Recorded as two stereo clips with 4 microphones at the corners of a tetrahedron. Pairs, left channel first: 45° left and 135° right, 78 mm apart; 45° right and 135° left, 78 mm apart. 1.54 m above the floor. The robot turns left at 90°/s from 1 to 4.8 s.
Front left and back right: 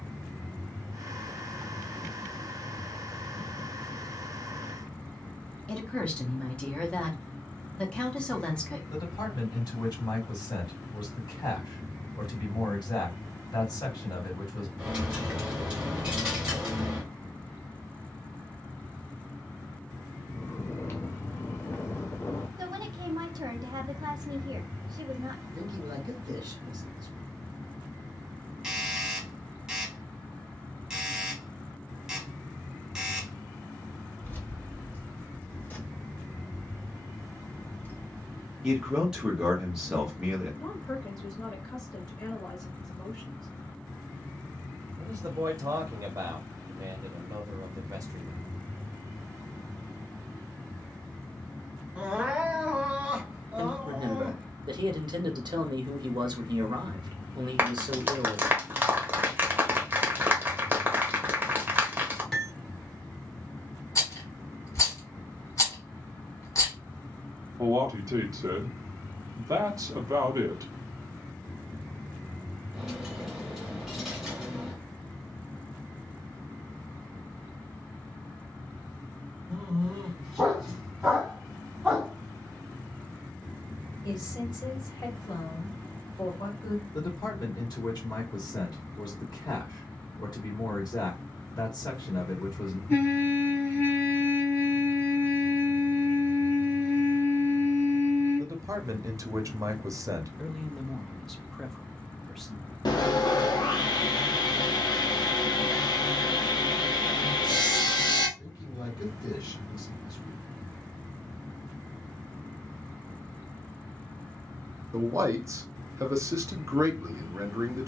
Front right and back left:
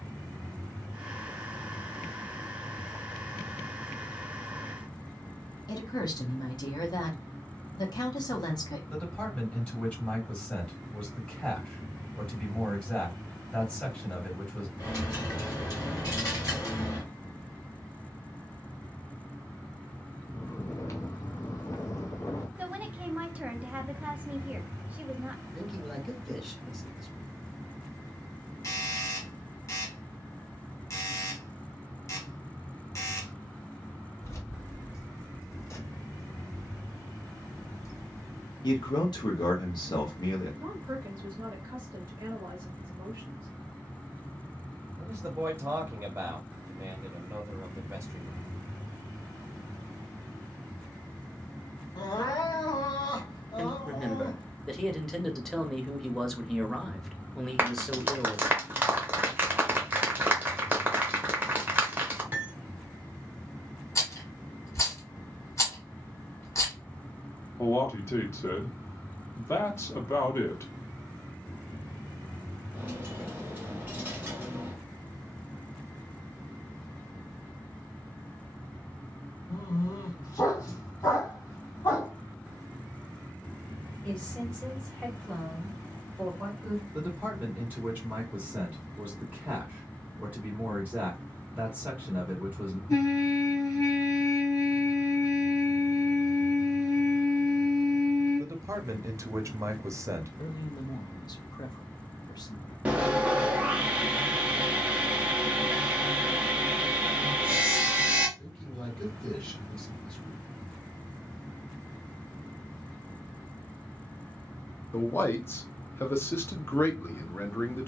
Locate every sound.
5.7 s a woman speaking: 30° right, 0.9 m
8.9 s a man speaking: 35° left, 1.6 m
14.8 s a dropped coin: 65° right, 1.8 m
20.3 s snoring: 5° right, 0.6 m
22.6 s a woman speaking: 155° right, 0.7 m
25.5 s a man speaking: 130° right, 1.3 m
28.6 s a doorbell: 60° right, 0.8 m
34.2 s keys jangling: 10° right, 1.0 m
38.6 s a man speaking: 55° right, 0.7 m
40.6 s a woman speaking: 85° left, 1.2 m
45.0 s a man speaking: 160° right, 0.6 m
52.0 s crying: 60° right, 0.7 m
53.6 s a man speaking: 130° right, 0.8 m
57.6 s a clap: 175° right, 0.7 m
62.3 s cutlery clinking: 125° left, 0.8 m
64.0 s a rattle: 5° left, 1.1 m
67.6 s a man speaking: 95° right, 0.8 m
72.7 s a dropped coin: 135° left, 1.5 m
79.5 s a dog barking: 60° right, 2 m
84.0 s a woman speaking: 30° left, 1.5 m
86.9 s a man speaking: 65° left, 1.1 m
92.9 s a trumpet: 5° right, 1.2 m
98.4 s a man speaking: 175° right, 0.5 m
100.4 s a man speaking: 40° right, 0.7 m
102.8 s sawing: 65° left, 0.6 m
108.4 s a man speaking: 30° left, 1.6 m
114.9 s a man speaking: 100° right, 0.6 m